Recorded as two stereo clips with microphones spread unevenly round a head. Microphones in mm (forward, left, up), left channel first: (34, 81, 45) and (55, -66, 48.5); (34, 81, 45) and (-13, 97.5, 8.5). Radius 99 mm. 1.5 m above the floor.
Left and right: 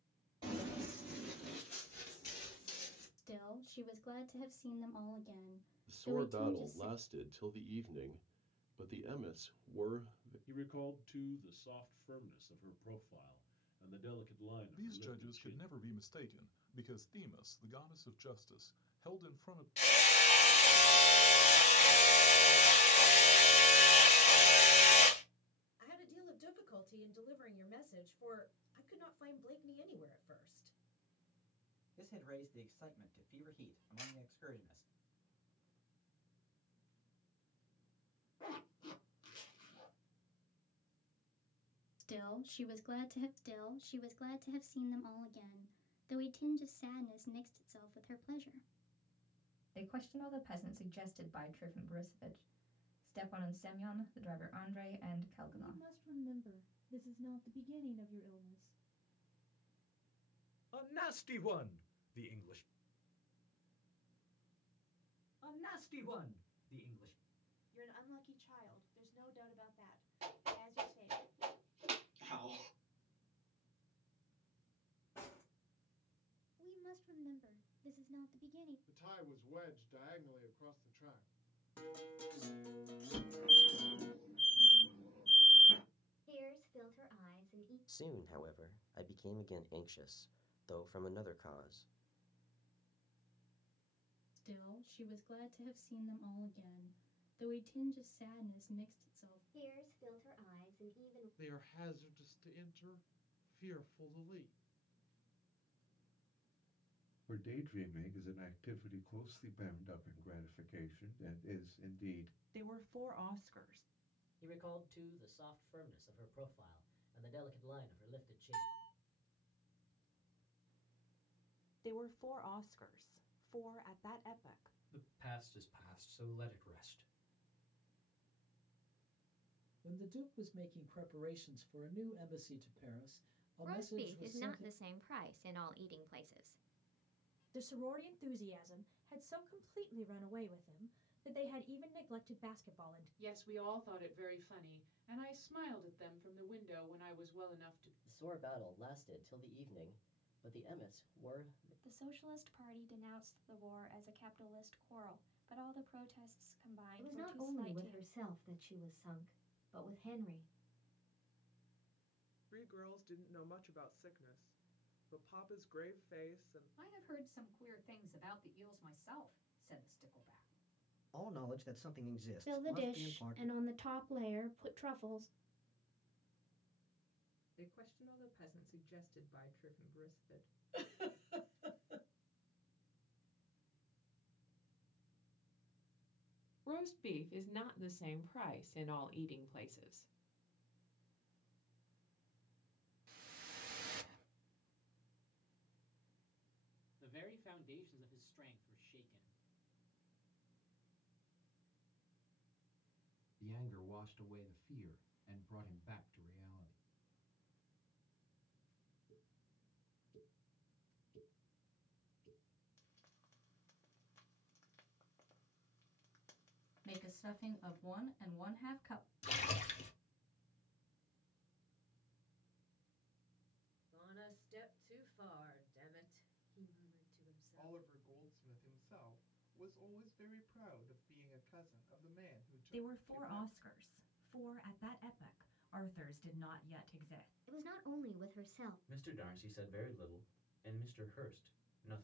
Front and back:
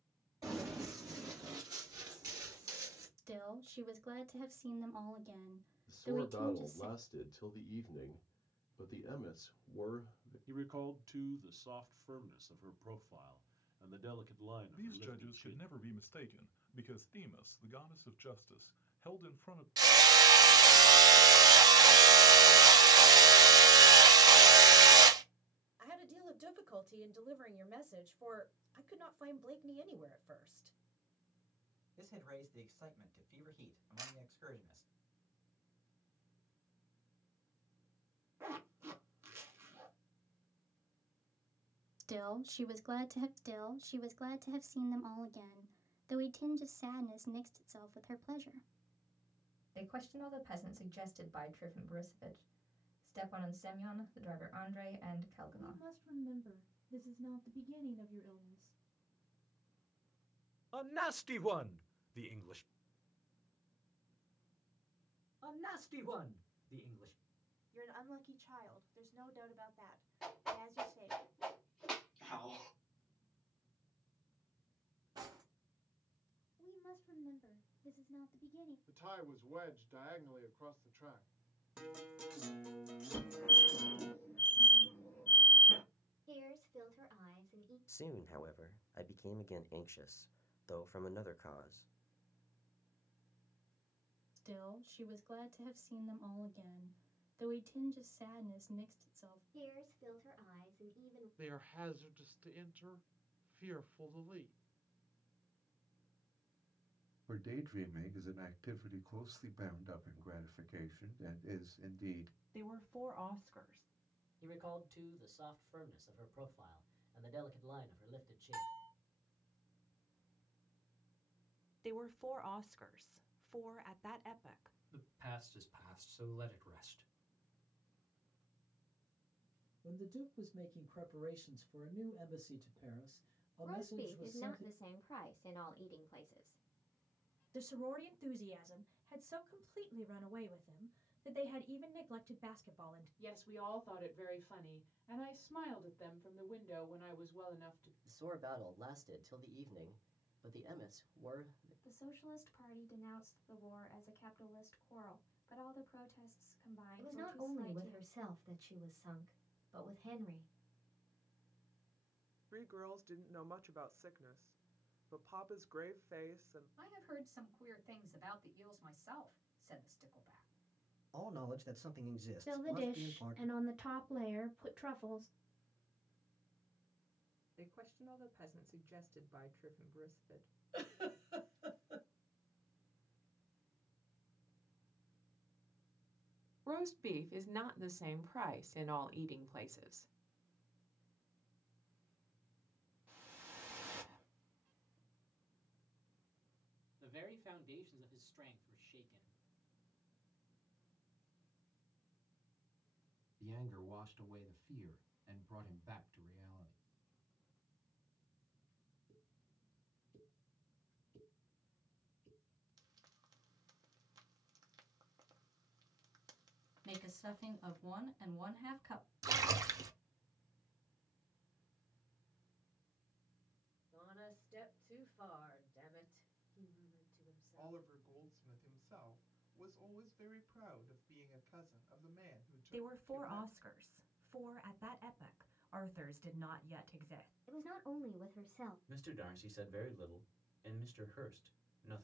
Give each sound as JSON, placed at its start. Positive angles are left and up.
{"t": 0.4, "sound": "running footsteps", "azimuth_deg": -130, "distance_m": 1.7}
{"t": 3.2, "sound": "a woman speaking", "azimuth_deg": 170, "distance_m": 1.4}
{"t": 5.9, "sound": "a man speaking", "azimuth_deg": -35, "distance_m": 0.7}
{"t": 10.5, "sound": "a man speaking", "azimuth_deg": 145, "distance_m": 0.9}
{"t": 14.7, "sound": "a man speaking", "azimuth_deg": 30, "distance_m": 0.6}
{"t": 19.8, "sound": "hammering", "azimuth_deg": 150, "distance_m": 0.5}
{"t": 25.8, "sound": "a woman speaking", "azimuth_deg": 100, "distance_m": 0.8}
{"t": 32.0, "sound": "a man speaking", "azimuth_deg": 175, "distance_m": 2.0}
{"t": 34.0, "sound": "a camera shutter", "azimuth_deg": 155, "distance_m": 1.1}
{"t": 38.4, "sound": "a zipper", "azimuth_deg": 160, "distance_m": 0.9}
{"t": 42.0, "sound": "a woman speaking", "azimuth_deg": 145, "distance_m": 0.6}
{"t": 43.4, "sound": "a woman speaking", "azimuth_deg": 135, "distance_m": 0.6}
{"t": 49.8, "sound": "a woman speaking", "azimuth_deg": -170, "distance_m": 1.7}
{"t": 55.5, "sound": "a woman speaking", "azimuth_deg": -150, "distance_m": 0.8}
{"t": 60.7, "sound": "a man speaking", "azimuth_deg": 75, "distance_m": 0.6}
{"t": 65.4, "sound": "a man speaking", "azimuth_deg": 170, "distance_m": 1.9}
{"t": 67.7, "sound": "a woman speaking", "azimuth_deg": 150, "distance_m": 1.0}
{"t": 70.2, "sound": "a whoosh", "azimuth_deg": -55, "distance_m": 0.7}
{"t": 75.2, "sound": "cutlery clinking", "azimuth_deg": 175, "distance_m": 0.8}
{"t": 76.6, "sound": "a woman speaking", "azimuth_deg": -50, "distance_m": 0.9}
{"t": 78.9, "sound": "a man speaking", "azimuth_deg": 135, "distance_m": 1.4}
{"t": 81.8, "sound": "a guitar", "azimuth_deg": 25, "distance_m": 0.8}
{"t": 83.1, "sound": "a fire alarm", "azimuth_deg": -115, "distance_m": 1.3}
{"t": 86.3, "sound": "a woman speaking", "azimuth_deg": -175, "distance_m": 1.6}
{"t": 87.9, "sound": "a man speaking", "azimuth_deg": 35, "distance_m": 0.5}
{"t": 94.4, "sound": "a woman speaking", "azimuth_deg": 135, "distance_m": 1.6}
{"t": 99.5, "sound": "a woman speaking", "azimuth_deg": -170, "distance_m": 1.4}
{"t": 101.4, "sound": "a man speaking", "azimuth_deg": 115, "distance_m": 0.8}
{"t": 107.3, "sound": "a man speaking", "azimuth_deg": 155, "distance_m": 0.8}
{"t": 112.5, "sound": "a woman speaking", "azimuth_deg": -95, "distance_m": 0.7}
{"t": 114.4, "sound": "a man speaking", "azimuth_deg": 175, "distance_m": 1.8}
{"t": 118.5, "sound": "a bell", "azimuth_deg": 165, "distance_m": 1.5}
{"t": 121.8, "sound": "a woman speaking", "azimuth_deg": 35, "distance_m": 0.5}
{"t": 124.9, "sound": "a man speaking", "azimuth_deg": 170, "distance_m": 1.9}
{"t": 129.8, "sound": "a man speaking", "azimuth_deg": -130, "distance_m": 0.8}
{"t": 133.7, "sound": "a woman speaking", "azimuth_deg": -80, "distance_m": 0.6}
{"t": 137.5, "sound": "a woman speaking", "azimuth_deg": -155, "distance_m": 0.8}
{"t": 143.2, "sound": "a woman speaking", "azimuth_deg": -95, "distance_m": 1.2}
{"t": 148.1, "sound": "a man speaking", "azimuth_deg": 160, "distance_m": 0.9}
{"t": 151.8, "sound": "a woman speaking", "azimuth_deg": -30, "distance_m": 0.9}
{"t": 157.0, "sound": "a woman speaking", "azimuth_deg": -165, "distance_m": 1.5}
{"t": 162.5, "sound": "a woman speaking", "azimuth_deg": 100, "distance_m": 0.5}
{"t": 166.8, "sound": "a woman speaking", "azimuth_deg": 155, "distance_m": 1.7}
{"t": 171.1, "sound": "a man speaking", "azimuth_deg": -170, "distance_m": 0.7}
{"t": 172.5, "sound": "a woman speaking", "azimuth_deg": -135, "distance_m": 0.8}
{"t": 177.6, "sound": "a woman speaking", "azimuth_deg": 115, "distance_m": 1.5}
{"t": 180.7, "sound": "a giggle", "azimuth_deg": -130, "distance_m": 1.7}
{"t": 186.7, "sound": "a woman speaking", "azimuth_deg": 155, "distance_m": 0.7}
{"t": 193.1, "sound": "a whoosh", "azimuth_deg": -90, "distance_m": 0.5}
{"t": 197.0, "sound": "a man speaking", "azimuth_deg": 170, "distance_m": 1.5}
{"t": 203.4, "sound": "a man speaking", "azimuth_deg": 170, "distance_m": 1.9}
{"t": 209.1, "sound": "a pop", "azimuth_deg": -125, "distance_m": 1.3}
{"t": 212.8, "sound": "frying", "azimuth_deg": 170, "distance_m": 0.6}
{"t": 216.8, "sound": "a woman speaking", "azimuth_deg": 175, "distance_m": 2.0}
{"t": 219.2, "sound": "a splash", "azimuth_deg": 155, "distance_m": 0.6}
{"t": 223.9, "sound": "a woman speaking", "azimuth_deg": -115, "distance_m": 1.3}
{"t": 227.6, "sound": "a woman speaking", "azimuth_deg": 180, "distance_m": 1.9}
{"t": 232.7, "sound": "a woman speaking", "azimuth_deg": 120, "distance_m": 1.7}
{"t": 237.5, "sound": "a woman speaking", "azimuth_deg": -105, "distance_m": 0.6}
{"t": 238.9, "sound": "a man speaking", "azimuth_deg": 180, "distance_m": 1.7}